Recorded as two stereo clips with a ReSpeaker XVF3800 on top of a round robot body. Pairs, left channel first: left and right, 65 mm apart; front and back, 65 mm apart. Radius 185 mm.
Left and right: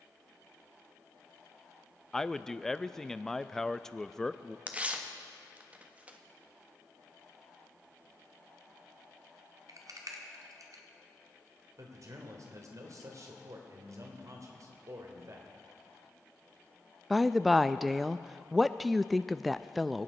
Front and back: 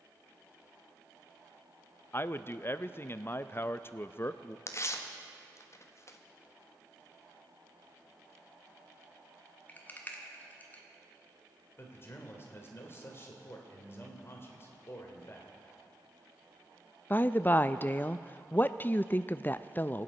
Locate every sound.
2.1 s a man speaking: 10° left, 0.7 m
4.7 s tearing paper: 25° right, 1.5 m
9.7 s a rattle: 65° right, 2 m
11.8 s a man speaking: 55° right, 3 m
17.1 s a woman speaking: straight ahead, 0.5 m